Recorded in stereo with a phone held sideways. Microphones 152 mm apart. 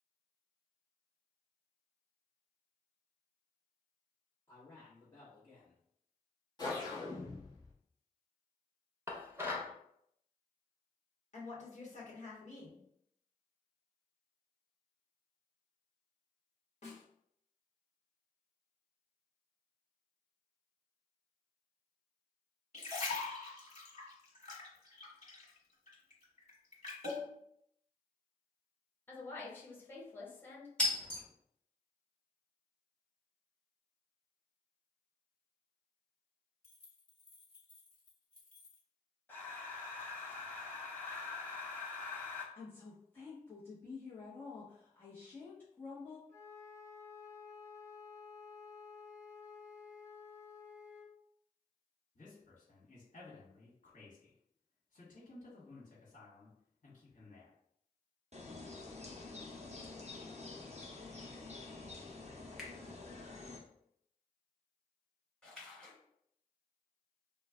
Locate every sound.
4.5 s a man speaking: 20° left (ahead or behind), 1.3 m
6.6 s a whoosh: 25° left (ahead or behind), 0.9 m
9.1 s dishes clattering: 15° right (ahead or behind), 0.5 m
11.3 s a woman speaking: 50° left (ahead or behind), 1.2 m
16.8 s a snare drum: 45° left (ahead or behind), 1.3 m
22.7 s a splash: 50° left (ahead or behind), 1.4 m
29.1 s a woman speaking: 15° left (ahead or behind), 1.0 m
30.8 s breaking glass: 5° left (ahead or behind), 1.2 m
36.6 s keys jangling: 65° left (ahead or behind), 1.5 m
39.3 s breathing: 15° left (ahead or behind), 0.7 m
42.5 s a woman speaking: 15° left (ahead or behind), 0.9 m
46.3 s a flute: 20° left (ahead or behind), 1.4 m
52.1 s a man speaking: 55° left (ahead or behind), 1.7 m
58.3 s a bird: 45° right (ahead or behind), 0.6 m
62.6 s a finger snap: centre (ahead or behind), 0.8 m
65.4 s a splash: 5° left (ahead or behind), 1.5 m